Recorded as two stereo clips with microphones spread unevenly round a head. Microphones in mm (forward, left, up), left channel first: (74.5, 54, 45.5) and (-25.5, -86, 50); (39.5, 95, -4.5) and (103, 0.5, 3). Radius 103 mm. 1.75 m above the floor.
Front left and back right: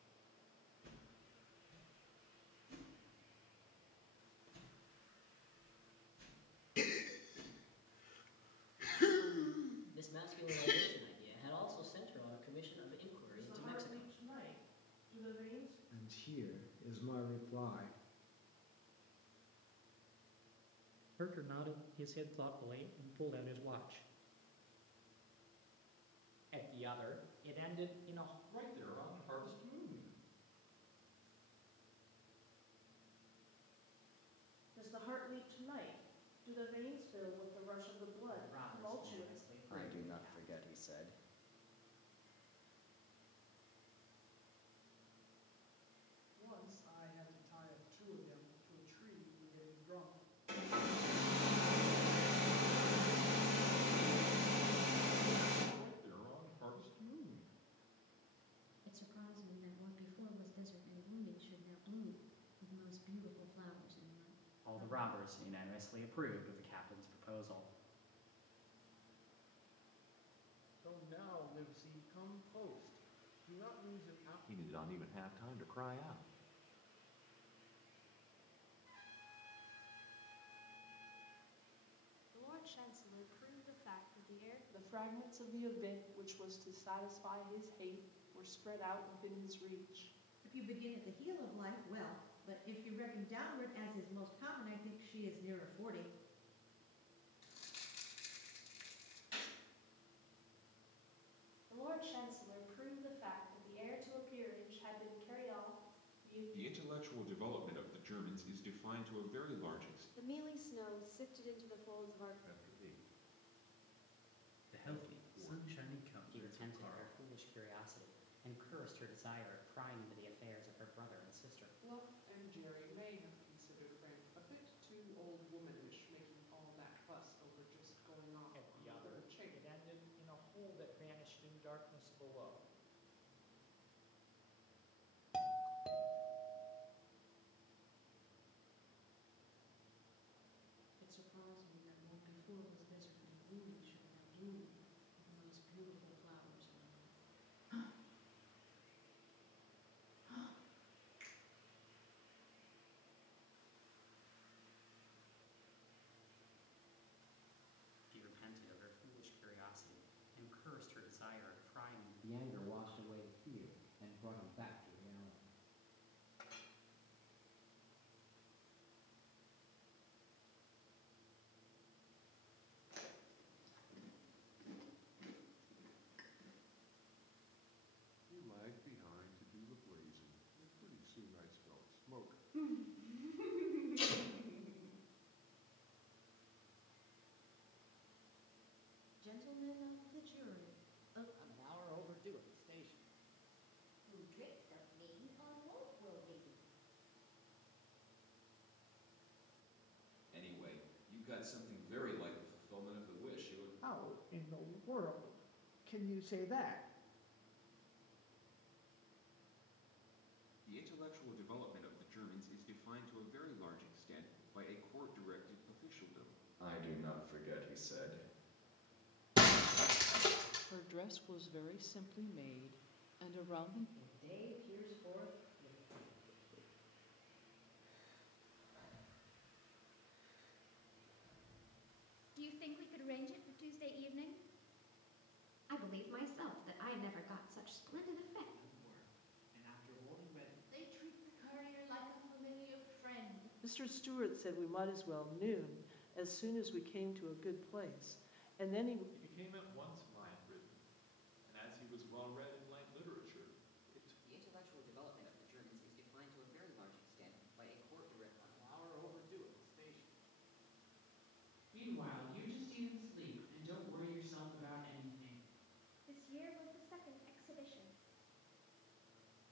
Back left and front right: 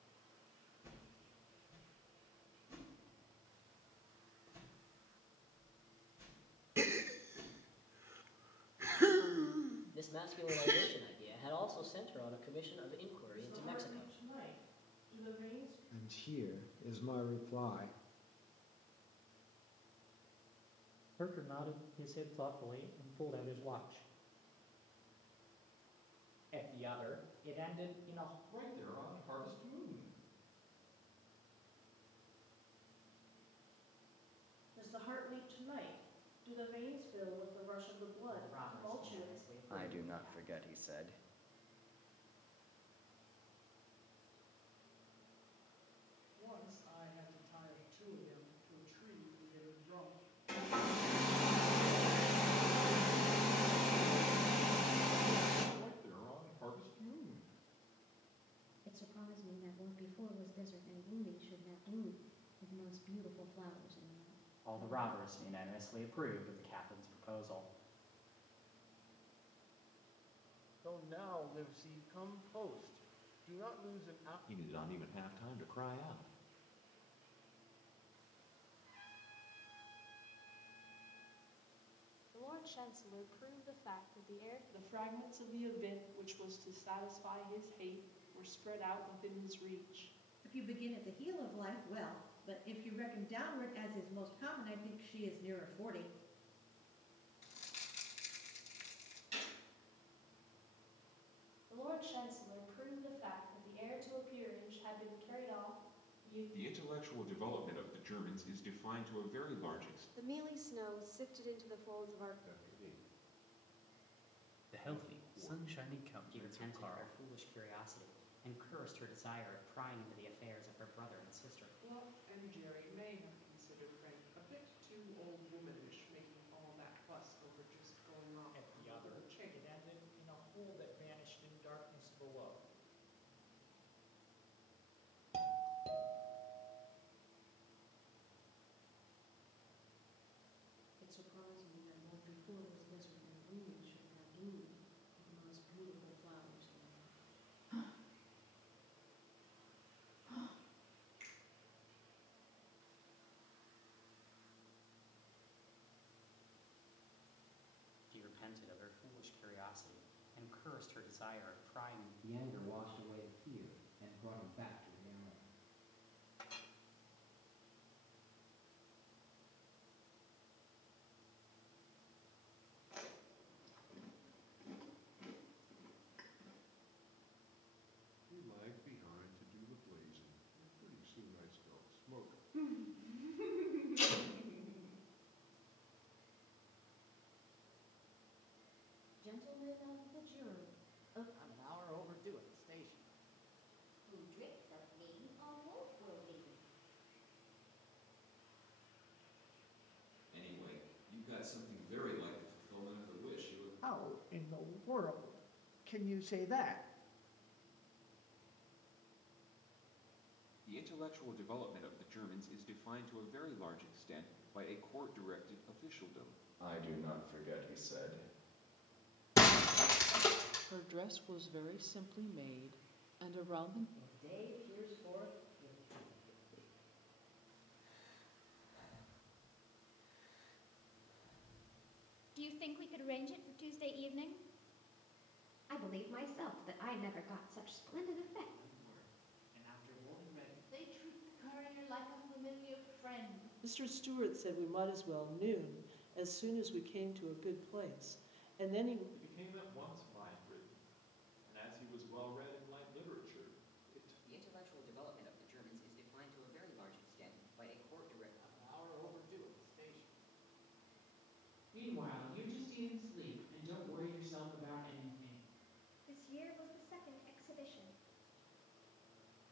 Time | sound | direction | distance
0.8 | a whoosh | 115° right | 1.7 m
6.8 | a gasp | 10° left | 0.7 m
9.9 | a man speaking | 65° left | 1.1 m
13.3 | a woman speaking | 65° right | 4.5 m
15.9 | a man speaking | 90° left | 0.5 m
21.2 | a man speaking | 160° right | 0.7 m
26.5 | a man speaking | 110° right | 1.1 m
28.5 | a man speaking | 120° right | 3 m
34.8 | a woman speaking | 55° right | 1.1 m
38.3 | a man speaking | 145° right | 3 m
39.7 | a man speaking | straight ahead | 0.6 m
46.4 | a woman speaking | 80° right | 2.5 m
50.5 | a hair dryer | straight behind | 2 m
55.8 | a man speaking | 150° right | 1.6 m
58.9 | a woman speaking | 150° right | 1.4 m
64.7 | a man speaking | 145° right | 1.5 m
70.8 | a man speaking | 30° left | 0.8 m
74.5 | a man speaking | 150° left | 0.6 m
78.8 | a trumpet | 55° right | 3.5 m
82.3 | a woman speaking | 65° left | 0.9 m
84.7 | a woman speaking | 55° right | 1.1 m
90.4 | a woman speaking | 165° left | 2 m
97.4 | crumpling | 115° left | 1.0 m
99.3 | a gunshot | 70° right | 4.5 m
101.7 | a woman speaking | 80° right | 3 m
106.5 | a man speaking | 175° left | 0.9 m
110.2 | a woman speaking | 10° right | 0.8 m
112.5 | a man speaking | 115° right | 1.3 m
114.7 | a man speaking | 30° left | 0.9 m
116.3 | a man speaking | 170° left | 0.9 m
121.8 | a woman speaking | 65° right | 1.5 m
128.5 | a man speaking | 145° left | 1.3 m
135.3 | a doorbell | 40° right | 1.1 m
141.0 | a woman speaking | 110° right | 2.5 m
147.7 | a gasp | 135° right | 3 m
151.2 | a finger snap | 70° right | 4 m
158.1 | a man speaking | 70° left | 1.3 m
162.2 | a man speaking | 60° right | 1.0 m
166.4 | a clink | 115° left | 1.0 m
172.9 | chewing | 135° right | 1.1 m
178.3 | a man speaking | 55° right | 1.2 m
182.5 | laughter | 75° right | 1.7 m
184.0 | tape being pulled | 120° left | 1.1 m
189.2 | a woman speaking | 130° right | 1.1 m
191.3 | a man speaking | 85° right | 0.6 m
194.1 | a woman speaking | 85° right | 2.5 m
200.3 | a man speaking | 80° right | 4 m
203.8 | a man speaking | 120° left | 0.5 m
210.7 | a man speaking | 75° left | 0.7 m
216.6 | a man speaking | 95° right | 2 m
219.4 | breaking glass | straight behind | 1.1 m
220.7 | a woman speaking | 5° right | 0.5 m
224.0 | a man speaking | 80° right | 1.7 m
225.9 | breathing | 160° left | 0.9 m
232.4 | a woman speaking | 95° left | 0.6 m
235.7 | a woman speaking | 145° right | 0.9 m
238.5 | a man speaking | 85° right | 1.9 m
240.7 | a woman speaking | 170° right | 1.3 m
243.6 | a woman speaking | 30° right | 0.7 m
249.1 | a man speaking | 105° right | 2 m
254.2 | a man speaking | 175° left | 1.8 m
258.4 | a man speaking | 65° right | 1.8 m
261.7 | a woman speaking | 115° right | 4 m
266.1 | a woman speaking | 150° left | 1.1 m